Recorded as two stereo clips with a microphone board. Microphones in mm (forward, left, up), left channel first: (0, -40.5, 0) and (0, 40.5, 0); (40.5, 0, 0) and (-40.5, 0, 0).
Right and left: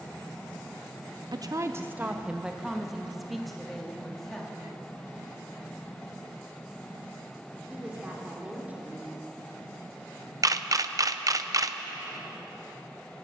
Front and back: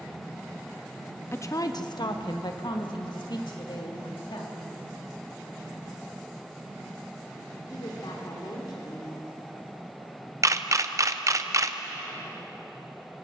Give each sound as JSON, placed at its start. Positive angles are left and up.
{"t": 1.3, "sound": "a woman speaking", "azimuth_deg": 60, "distance_m": 0.9}
{"t": 7.7, "sound": "a woman speaking", "azimuth_deg": 20, "distance_m": 4.0}
{"t": 10.4, "sound": "a camera shutter", "azimuth_deg": 135, "distance_m": 0.8}